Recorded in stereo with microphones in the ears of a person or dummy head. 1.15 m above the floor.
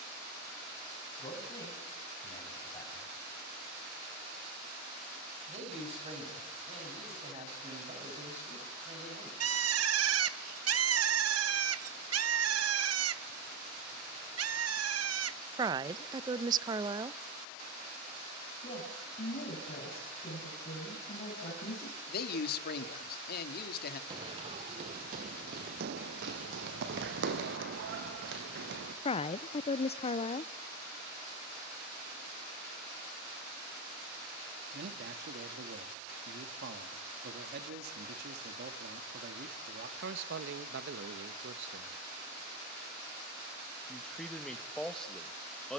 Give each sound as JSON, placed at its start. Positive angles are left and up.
{"t": 1.2, "sound": "a man speaking", "side_deg": 20, "distance_m": 8.0}
{"t": 5.5, "sound": "a man speaking", "side_deg": -35, "distance_m": 7.5}
{"t": 9.4, "sound": "a bird", "side_deg": -75, "distance_m": 1.0}
{"t": 15.6, "sound": "a woman speaking", "side_deg": -25, "distance_m": 0.8}
{"t": 18.6, "sound": "a woman speaking", "side_deg": 35, "distance_m": 7.5}
{"t": 22.1, "sound": "a man speaking", "side_deg": 60, "distance_m": 2.0}
{"t": 24.1, "sound": "running footsteps", "side_deg": -25, "distance_m": 1.7}
{"t": 29.1, "sound": "a woman speaking", "side_deg": 35, "distance_m": 0.5}
{"t": 34.7, "sound": "a man speaking", "side_deg": -60, "distance_m": 2.0}
{"t": 40.0, "sound": "a man speaking", "side_deg": -70, "distance_m": 1.4}
{"t": 43.9, "sound": "a man speaking", "side_deg": 5, "distance_m": 1.4}